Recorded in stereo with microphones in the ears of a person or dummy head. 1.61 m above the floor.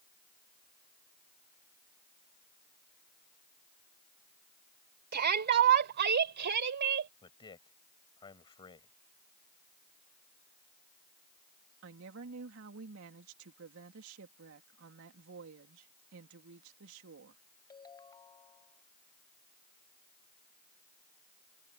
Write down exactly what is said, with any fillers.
Ten dollars? Are you kidding me? But Dick, I'm afraid. I never knew how we managed to prevent a shipwreck on that voyage and to reach the shore.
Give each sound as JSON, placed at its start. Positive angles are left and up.
{"t": 5.1, "sound": "a shout", "side_deg": -45}
{"t": 7.2, "sound": "a man speaking", "side_deg": 30}
{"t": 11.8, "sound": "a woman speaking", "side_deg": -65}
{"t": 17.7, "sound": "a ringtone", "side_deg": 25}